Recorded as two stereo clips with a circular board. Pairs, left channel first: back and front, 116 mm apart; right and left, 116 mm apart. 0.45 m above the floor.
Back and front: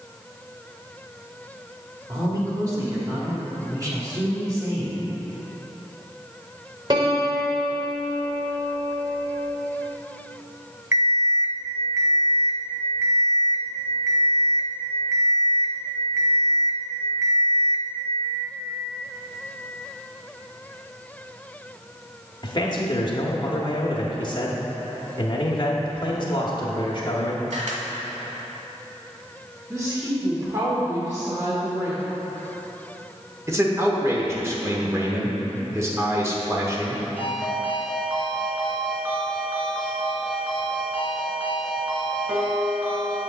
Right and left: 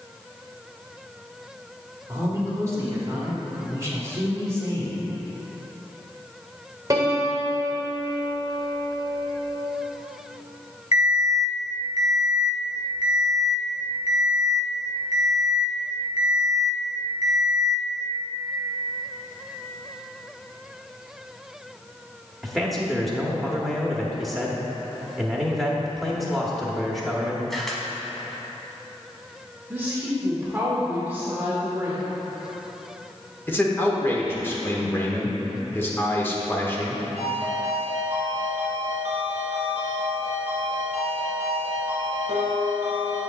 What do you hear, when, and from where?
2.1 s a man speaking: 40° left, 1.8 m
6.9 s a piano: 40° left, 1.0 m
10.9 s an alarm clock: 70° right, 0.6 m
22.4 s a man speaking: straight behind, 0.9 m
27.5 s a camera shutter: straight ahead, 1.0 m
29.7 s a woman speaking: 40° left, 1.0 m
33.5 s a man speaking: 40° right, 1.0 m
37.2 s a ringtone: 65° left, 2 m
42.3 s a guitar: 70° left, 1.5 m